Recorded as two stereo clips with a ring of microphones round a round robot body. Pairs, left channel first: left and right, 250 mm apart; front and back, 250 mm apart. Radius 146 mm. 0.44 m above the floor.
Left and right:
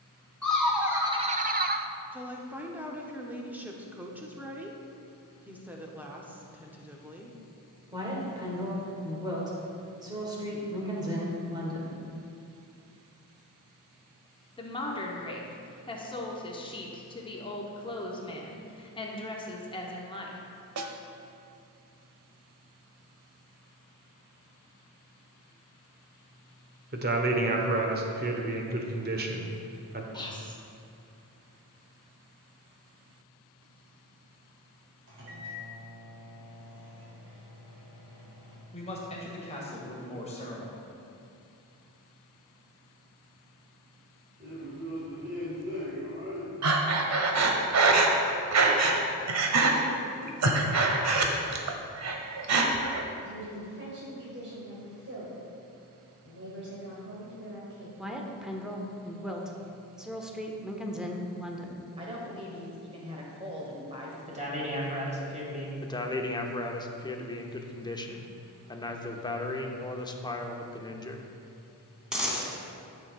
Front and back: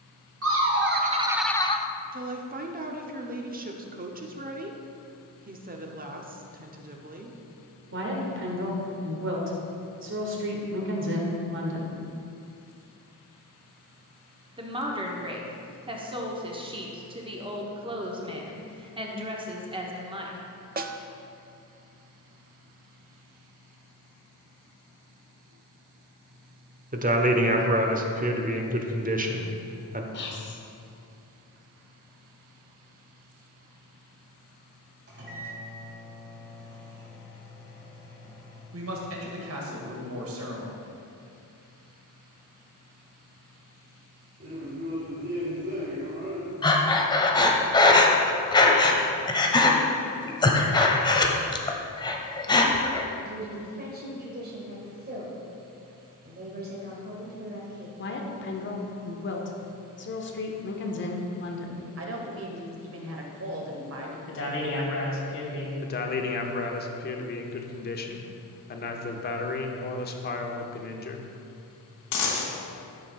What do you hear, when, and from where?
0.4 s laughter: 175° left, 1.3 m; by 1.9 s 50° right, 1.0 m
2.1 s a woman speaking: 170° right, 1.0 m
7.9 s a woman speaking: 160° right, 2.0 m
14.6 s a woman speaking: 135° left, 1.3 m
20.8 s a snare drum: 125° right, 0.7 m
26.9 s a man speaking: 130° right, 1.2 m
30.1 s whispering: 20° left, 2 m
35.1 s a microwave: 135° right, 3 m
38.7 s a man speaking: 155° left, 1.9 m
44.4 s a man speaking: 135° right, 1.8 m
46.6 s breathing: 75° right, 1.2 m
53.2 s a woman speaking: 130° right, 2 m
58.0 s a woman speaking: 5° right, 1.4 m
62.0 s a woman speaking: 160° right, 1.9 m
64.3 s a man speaking: 30° right, 3 m
65.8 s a man speaking: 25° left, 1.0 m
72.1 s a dropped coin: 5° right, 2 m